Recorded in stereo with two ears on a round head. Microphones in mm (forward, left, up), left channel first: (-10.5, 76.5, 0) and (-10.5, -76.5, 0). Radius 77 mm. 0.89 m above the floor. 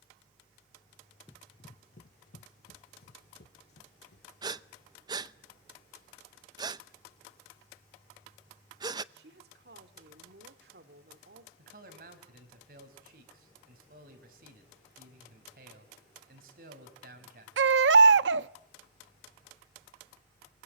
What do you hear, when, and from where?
1.3 s running footsteps: 5° left (ahead or behind), 0.9 m; by 4.3 s 75° left (ahead or behind), 3.5 m
4.4 s breathing: 25° right (ahead or behind), 0.7 m
9.1 s a woman speaking: 65° right (ahead or behind), 2.5 m
11.6 s a man speaking: 55° right (ahead or behind), 5.5 m
17.6 s a baby crying: 85° right, 0.6 m